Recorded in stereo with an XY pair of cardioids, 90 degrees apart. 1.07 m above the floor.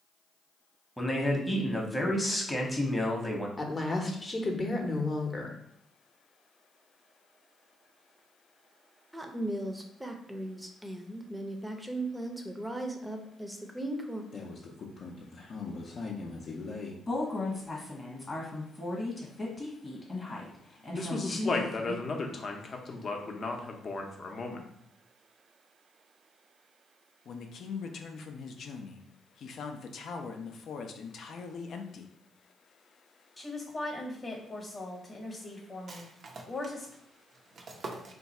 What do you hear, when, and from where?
1.0 s a man speaking: 5° left, 0.9 m
3.6 s a woman speaking: 30° left, 0.8 m
9.1 s a woman speaking: 10° right, 0.6 m
14.3 s a man speaking: 55° left, 0.6 m
17.1 s a woman speaking: 30° left, 1.1 m
21.0 s a man speaking: 45° left, 0.7 m
27.2 s a man speaking: 65° left, 0.5 m
33.4 s a woman speaking: 30° left, 1.0 m
35.9 s a rattle: 65° right, 0.5 m